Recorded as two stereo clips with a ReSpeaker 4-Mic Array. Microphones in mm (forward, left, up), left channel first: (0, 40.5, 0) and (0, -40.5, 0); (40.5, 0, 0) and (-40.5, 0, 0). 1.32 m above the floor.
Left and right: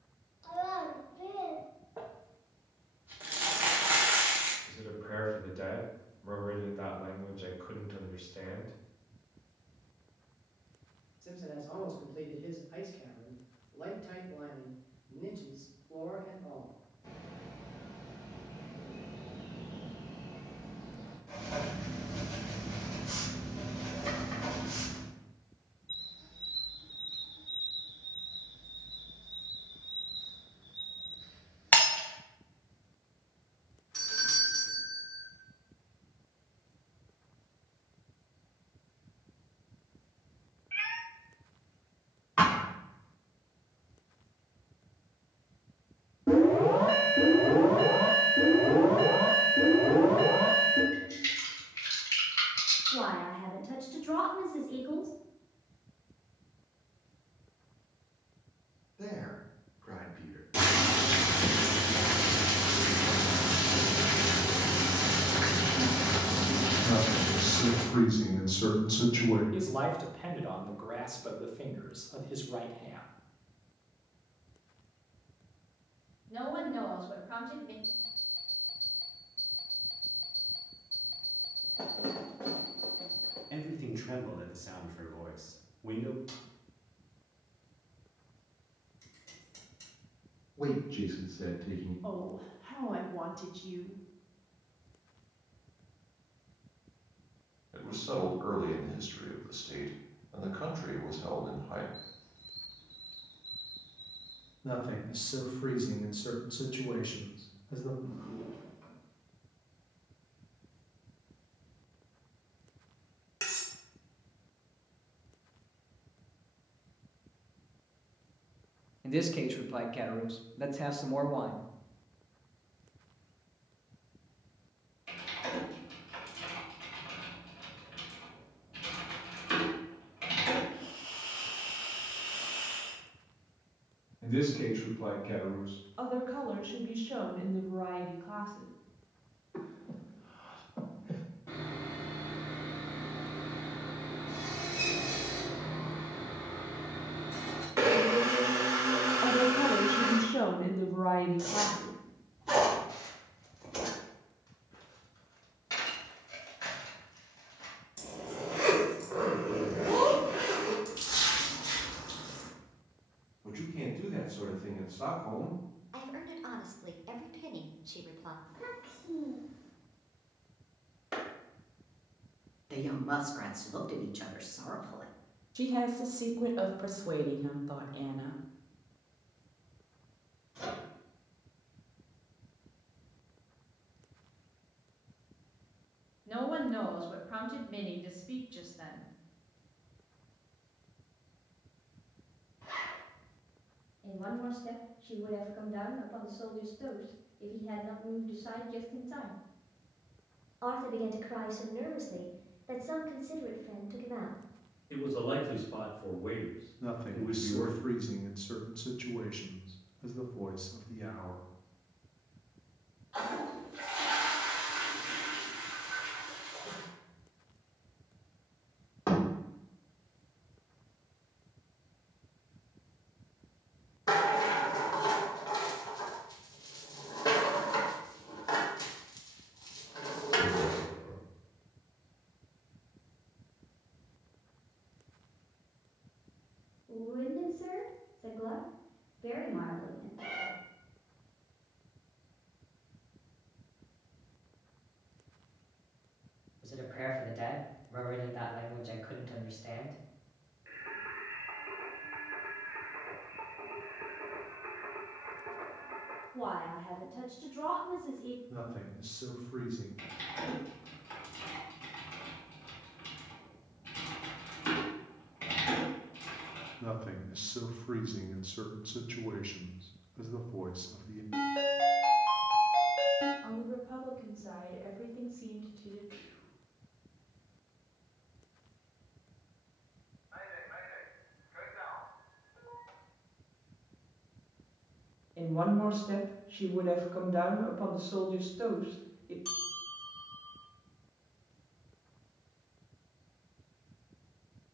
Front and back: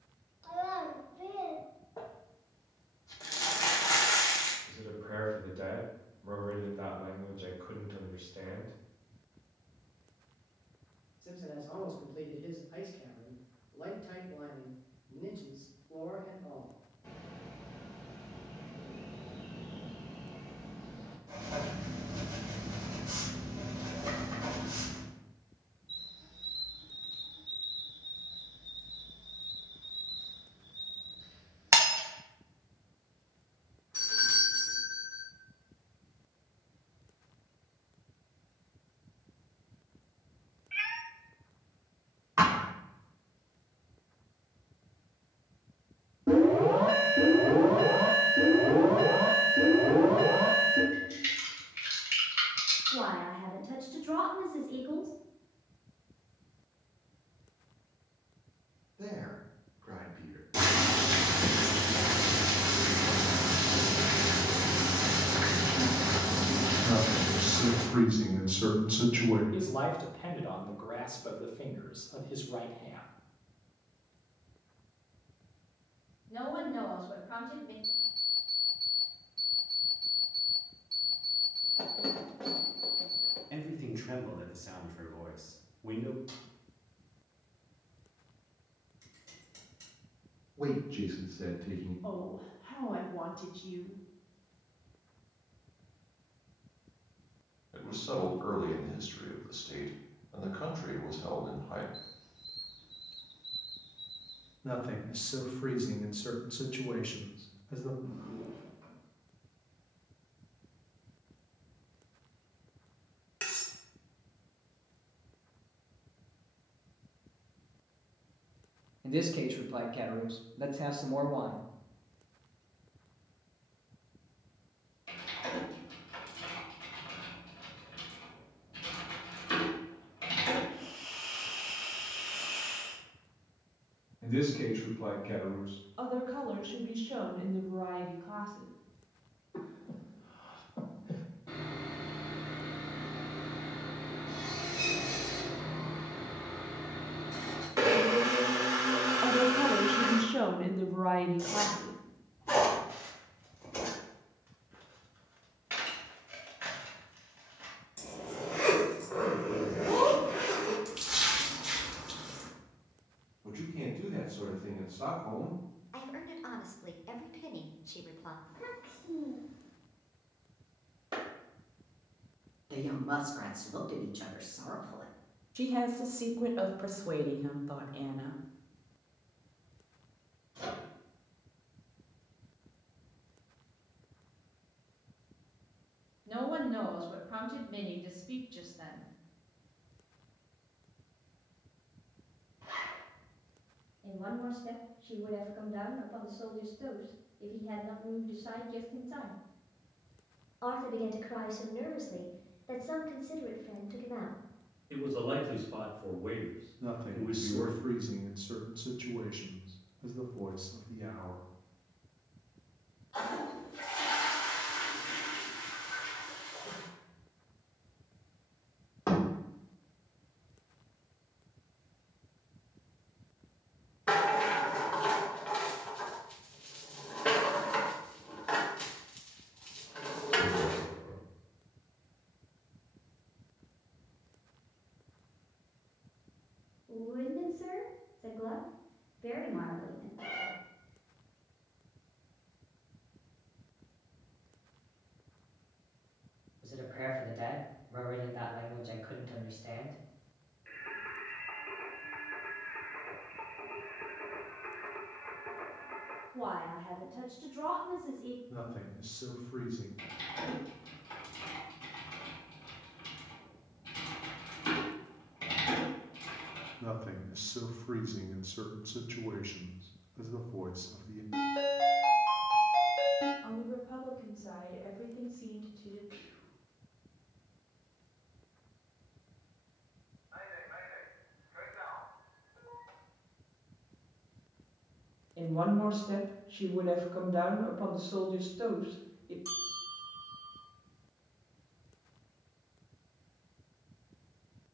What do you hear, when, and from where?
0.4 s a child speaking: 130° left, 0.8 m; by 1.6 s 140° left, 1.3 m
2.0 s crumpling: 30° right, 0.6 m
4.7 s a man speaking: 175° left, 1.9 m
11.2 s a man speaking: 15° left, 1.5 m
17.0 s a bird: 50° left, 1.0 m
21.3 s writing: 175° left, 1.9 m
25.9 s a squeak: 165° left, 1.1 m
31.7 s breaking glass: 150° left, 0.6 m
33.9 s a doorbell: 175° left, 1.4 m
40.7 s a cat meowing: 95° left, 0.5 m
42.4 s a thud: 155° left, 1.7 m
46.3 s an alarm: 150° left, 1.2 m
50.9 s a crack: 135° left, 1.4 m
52.9 s a woman speaking: 165° left, 1.6 m
59.0 s a man speaking: 170° left, 1.6 m
60.5 s boiling: 160° right, 1.5 m
66.8 s a man speaking: 110° left, 1.2 m
69.5 s a man speaking: 5° right, 0.8 m
76.3 s a woman speaking: 20° right, 1.8 m
77.8 s an alarm clock: 80° left, 0.7 m
83.5 s a man speaking: 130° right, 0.8 m
86.3 s a snare drum: 170° left, 1.4 m
89.0 s scissors: 140° left, 1.6 m
90.6 s a man speaking: 135° left, 1.1 m
92.0 s a woman speaking: straight ahead, 0.9 m
97.7 s a man speaking: 35° right, 0.9 m
101.9 s a squeak: 110° left, 0.5 m
104.6 s a man speaking: 75° left, 0.9 m
108.0 s a drawer: 170° right, 1.9 m
113.4 s cutlery clinking: 65° left, 0.7 m
119.0 s a man speaking: 175° right, 0.6 m
125.1 s typing on a keyboard: 10° right, 1.7 m
130.7 s a hiss: 95° left, 1.0 m
134.2 s a man speaking: 35° left, 1.4 m
136.0 s a woman speaking: 155° right, 0.9 m
139.5 s breathing: 10° left, 0.5 m
141.5 s sawing: 35° left, 0.9 m
147.8 s a blender: 140° right, 0.6 m
149.2 s a woman speaking: 100° left, 0.5 m
151.4 s a zipper: 15° right, 1.1 m
152.9 s dishes clattering: 125° left, 0.7 m
158.0 s a zipper: 45° right, 1.2 m
160.8 s a splash: 100° left, 0.9 m
163.4 s a man speaking: 175° right, 1.4 m
165.9 s a woman speaking: 50° right, 0.6 m
168.4 s a child speaking: 5° right, 1.6 m
171.1 s a clap: 170° right, 1.4 m
172.7 s a woman speaking: 170° right, 0.9 m
175.6 s a woman speaking: 125° right, 0.7 m
180.6 s a microwave: 170° right, 2.0 m
186.3 s a woman speaking: 165° right, 0.6 m
192.6 s a zipper: 150° left, 1.6 m
194.0 s a woman speaking: 165° left, 1.1 m
200.6 s a woman speaking: 35° right, 0.9 m
204.9 s a man speaking: 140° left, 1.3 m
206.8 s a man speaking: 170° left, 0.7 m
213.1 s a toilet flushing: 20° right, 1.1 m
219.1 s a thud: 40° left, 1.2 m
224.1 s a rattle: 75° left, 0.7 m
230.3 s laughter: 15° left, 1.5 m
236.9 s a woman speaking: 50° left, 1.1 m
240.2 s a cat meowing: 5° left, 1.1 m
246.6 s a man speaking: straight behind, 1.9 m
250.7 s singing: 65° right, 0.6 m
256.3 s a woman speaking: 145° left, 1.0 m
258.5 s a man speaking: 25° right, 0.9 m
260.0 s typing on a keyboard: 25° left, 1.2 m
266.8 s a man speaking: 150° right, 0.5 m
271.3 s a ringtone: 25° left, 0.9 m
273.4 s a woman speaking: 25° right, 1.3 m
276.1 s whispering: 145° left, 1.6 m
280.3 s a man speaking: 175° right, 1.9 m
285.4 s a woman speaking: 155° right, 1.1 m
289.4 s a bell: 175° left, 1.9 m